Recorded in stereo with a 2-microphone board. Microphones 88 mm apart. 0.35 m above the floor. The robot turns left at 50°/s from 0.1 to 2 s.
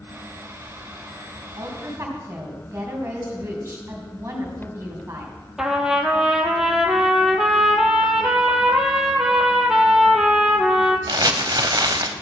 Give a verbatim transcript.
Old Perfecto, Veta Rose Rouge, a wonderful beautifier.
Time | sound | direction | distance
1.6 | a woman speaking | 50° right (ahead or behind) | 3 m
5.6 | a trumpet | 5° right (ahead or behind) | 1.6 m
11.1 | crumpling | 55° right (ahead or behind) | 1.0 m